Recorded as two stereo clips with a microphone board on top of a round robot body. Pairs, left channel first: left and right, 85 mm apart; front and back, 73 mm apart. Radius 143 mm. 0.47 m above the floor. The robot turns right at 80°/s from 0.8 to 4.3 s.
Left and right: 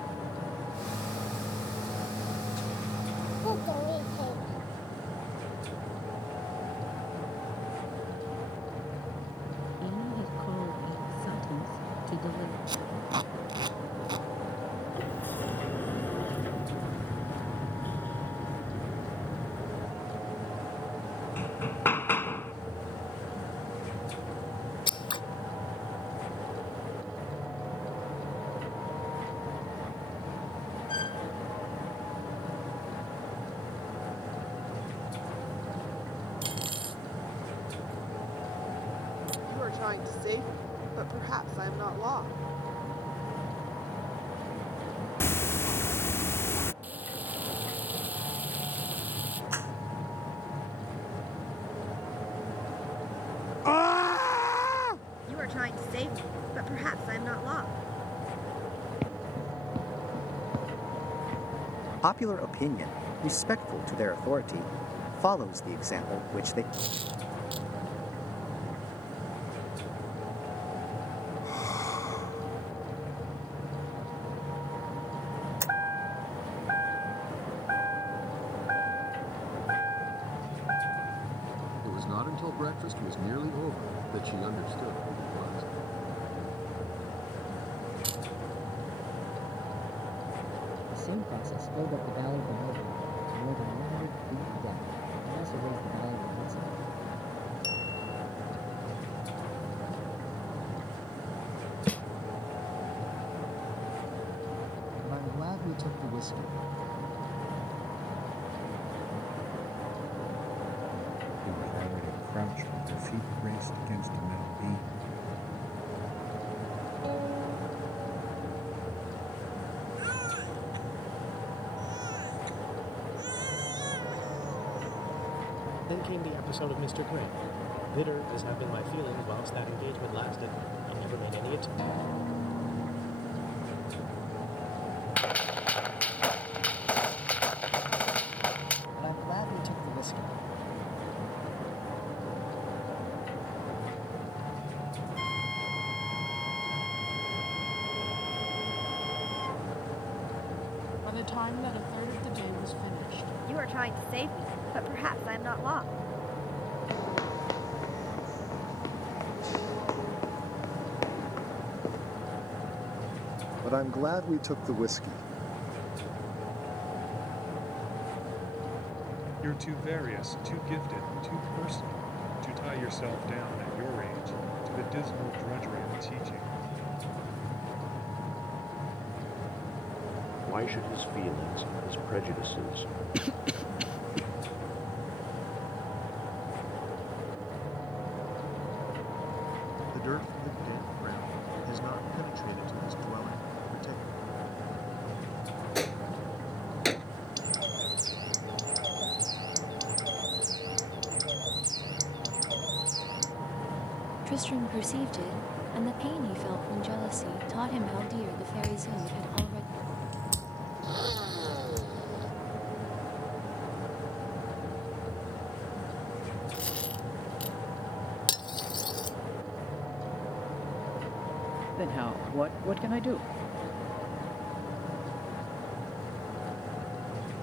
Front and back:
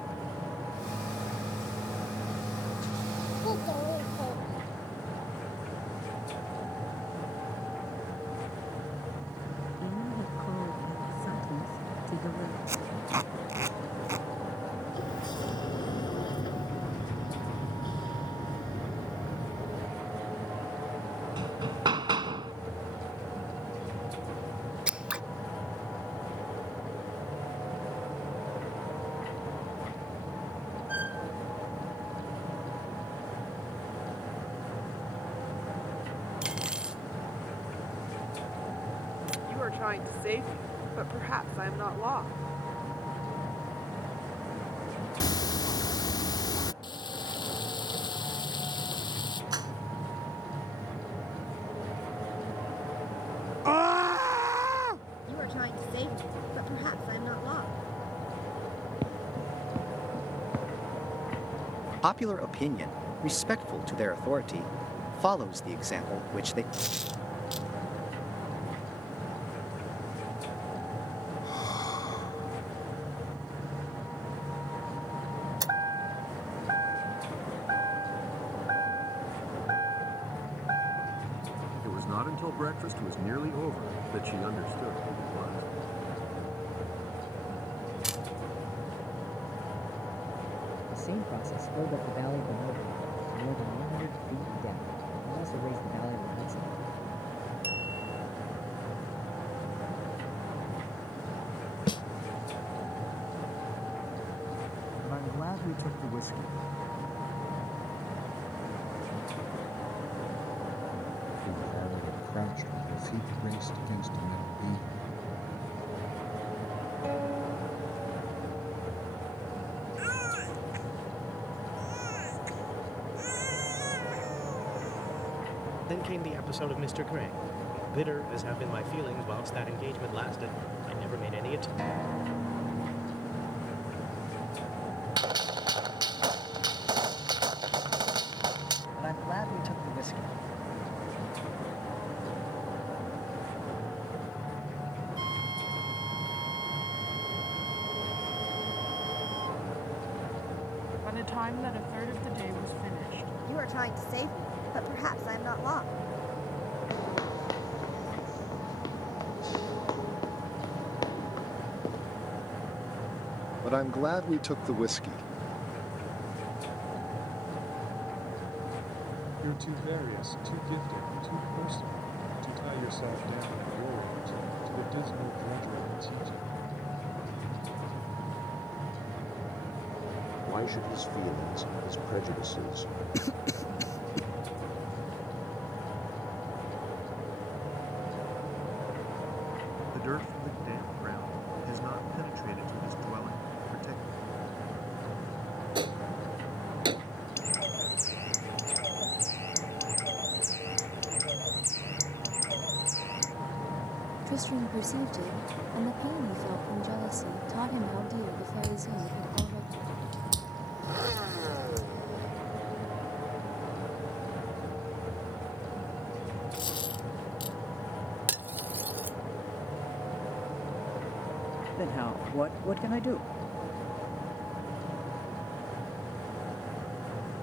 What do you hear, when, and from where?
3.4 s a child speaking: 15° left; by 5.0 s 85° left
9.8 s a woman speaking: 55° left
12.7 s tape being pulled: 125° right
14.9 s a sliding door: 20° left
21.4 s hammering: 155° left
24.9 s scissors: 105° left
30.9 s a squeak: 110° left
36.4 s cutlery clinking: 100° right
39.5 s a woman speaking: 120° right
45.2 s ticking: 30° left
46.8 s frying: 20° right
49.5 s a clap: 155° right
53.6 s a scream: 140° left
55.3 s a woman speaking: 5° right
59.0 s footsteps: 170° right; by 61.9 s 105° right
62.0 s a man speaking: 90° left
66.7 s a dropped coin: 95° right
71.4 s breathing: 35° left
75.6 s a chime: 145° right
81.8 s a man speaking: 120° right
88.0 s a camera shutter: 95° right
90.9 s a man speaking: 50° right
97.6 s a clink: 120° left
101.9 s a snare drum: 15° left
105.0 s a man speaking: 60° right
111.5 s a man speaking: 30° right
117.0 s a guitar: 120° right
120.0 s a baby crying: 130° right
125.9 s a man speaking: 95° left
131.8 s a guitar: 95° left
135.2 s a gunshot: 165° left
139.0 s a man speaking: 75° left
145.2 s a flute: 175° left
151.1 s a woman speaking: 115° left
153.5 s a woman speaking: 20° right
156.9 s footsteps: 40° left; by 162.1 s 35° left
163.6 s a man speaking: 95° right
169.4 s a man speaking: 175° right
180.5 s a man speaking: 20° left
183.1 s a cough: 20° right
189.9 s a man speaking: 125° left
195.8 s a gunshot: 175° left
197.4 s a bird: 50° right
204.3 s a woman speaking: 175° right
208.6 s footsteps: 165° left; by 211.8 s 140° right
210.8 s a blender: 125° right
216.5 s a dropped coin: 15° left
218.3 s cutlery clinking: 115° left
221.8 s a man speaking: 30° right